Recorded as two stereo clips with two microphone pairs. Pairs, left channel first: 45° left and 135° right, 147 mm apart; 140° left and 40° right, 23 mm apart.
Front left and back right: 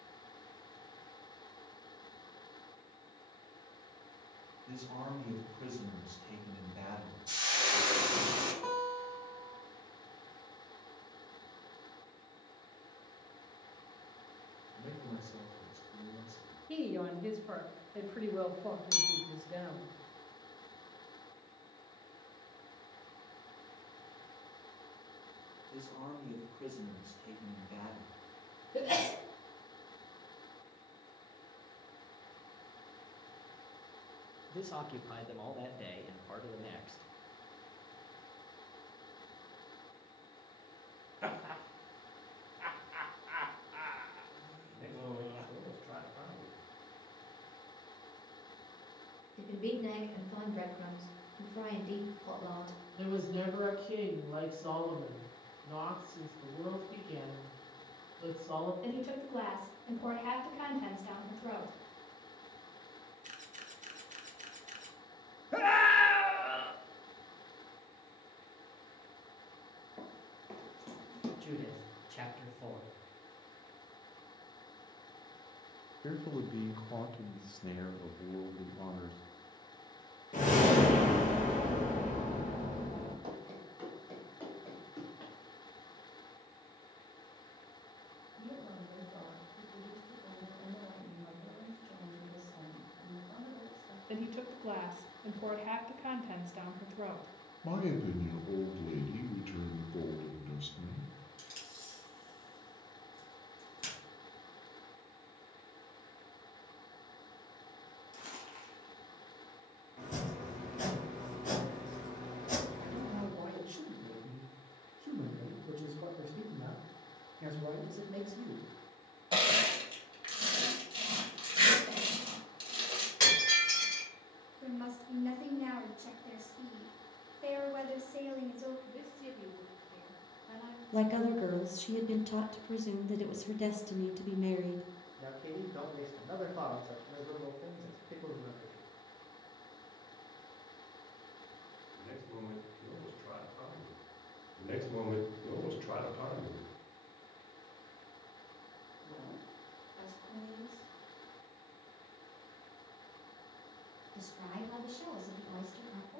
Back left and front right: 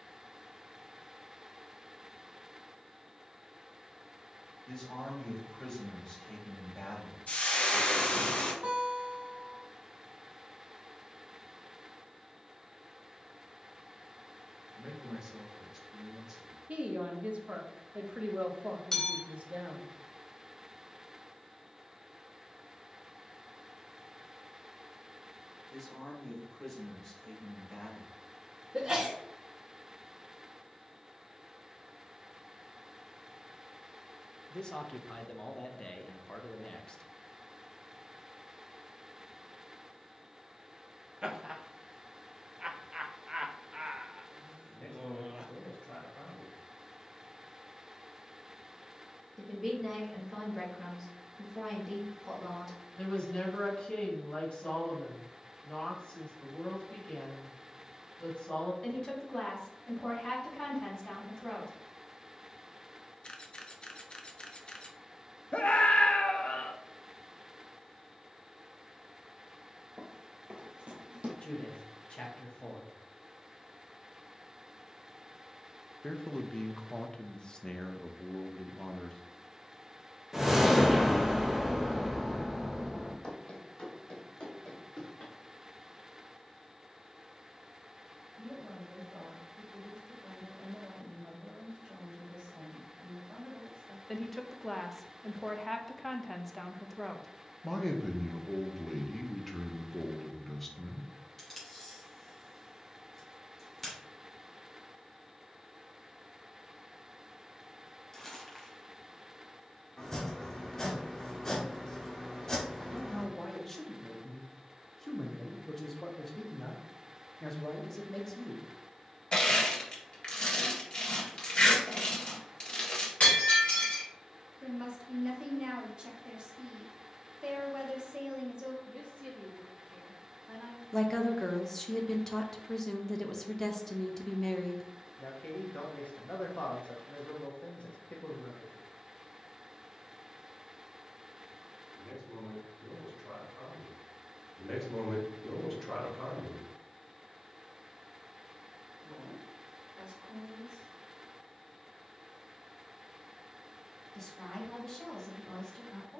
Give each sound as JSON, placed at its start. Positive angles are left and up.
{"t": 4.7, "sound": "a man speaking", "azimuth_deg": -150, "distance_m": 1.4}
{"t": 7.3, "sound": "frying", "azimuth_deg": 160, "distance_m": 0.9}
{"t": 8.6, "sound": "a guitar", "azimuth_deg": -35, "distance_m": 2.0}
{"t": 14.7, "sound": "a man speaking", "azimuth_deg": 25, "distance_m": 1.3}
{"t": 16.7, "sound": "a woman speaking", "azimuth_deg": -55, "distance_m": 0.8}
{"t": 18.9, "sound": "a bell", "azimuth_deg": 90, "distance_m": 0.8}
{"t": 25.7, "sound": "a man speaking", "azimuth_deg": 65, "distance_m": 1.9}
{"t": 28.7, "sound": "a sneeze", "azimuth_deg": 15, "distance_m": 1.4}
{"t": 34.5, "sound": "a man speaking", "azimuth_deg": 120, "distance_m": 0.6}
{"t": 41.2, "sound": "laughter", "azimuth_deg": -70, "distance_m": 0.6}
{"t": 44.7, "sound": "a man speaking", "azimuth_deg": 145, "distance_m": 1.2}
{"t": 49.4, "sound": "a woman speaking", "azimuth_deg": 45, "distance_m": 1.6}
{"t": 53.0, "sound": "a woman speaking", "azimuth_deg": 170, "distance_m": 1.6}
{"t": 58.8, "sound": "a woman speaking", "azimuth_deg": 85, "distance_m": 2.0}
{"t": 63.2, "sound": "a camera shutter", "azimuth_deg": -170, "distance_m": 0.6}
{"t": 65.5, "sound": "a scream", "azimuth_deg": 125, "distance_m": 0.7}
{"t": 70.0, "sound": "running footsteps", "azimuth_deg": -70, "distance_m": 1.0}
{"t": 71.4, "sound": "a man speaking", "azimuth_deg": 135, "distance_m": 1.2}
{"t": 76.0, "sound": "a man speaking", "azimuth_deg": 95, "distance_m": 0.5}
{"t": 80.3, "sound": "a whoosh", "azimuth_deg": 35, "distance_m": 0.9}
{"t": 83.2, "sound": "running footsteps", "azimuth_deg": -175, "distance_m": 1.3}
{"t": 88.4, "sound": "a woman speaking", "azimuth_deg": 10, "distance_m": 2.0}
{"t": 94.1, "sound": "a woman speaking", "azimuth_deg": -135, "distance_m": 0.6}
{"t": 97.6, "sound": "a man speaking", "azimuth_deg": 60, "distance_m": 0.6}
{"t": 101.4, "sound": "tape being pulled", "azimuth_deg": 60, "distance_m": 2.0}
{"t": 108.1, "sound": "crumpling", "azimuth_deg": 70, "distance_m": 1.7}
{"t": 110.0, "sound": "chopping", "azimuth_deg": 75, "distance_m": 1.1}
{"t": 112.8, "sound": "a man speaking", "azimuth_deg": -145, "distance_m": 1.0}
{"t": 119.3, "sound": "crushing", "azimuth_deg": 175, "distance_m": 1.5}
{"t": 123.2, "sound": "breaking glass", "azimuth_deg": 110, "distance_m": 2.5}
{"t": 124.6, "sound": "a woman speaking", "azimuth_deg": -70, "distance_m": 1.0}
{"t": 128.8, "sound": "a woman speaking", "azimuth_deg": -10, "distance_m": 1.0}
{"t": 130.9, "sound": "a woman speaking", "azimuth_deg": 70, "distance_m": 0.7}
{"t": 135.2, "sound": "a man speaking", "azimuth_deg": 160, "distance_m": 0.8}
{"t": 141.9, "sound": "a man speaking", "azimuth_deg": 40, "distance_m": 2.0}
{"t": 144.6, "sound": "a man speaking", "azimuth_deg": 55, "distance_m": 1.5}
{"t": 149.0, "sound": "a woman speaking", "azimuth_deg": 20, "distance_m": 2.0}
{"t": 154.1, "sound": "a woman speaking", "azimuth_deg": -160, "distance_m": 1.9}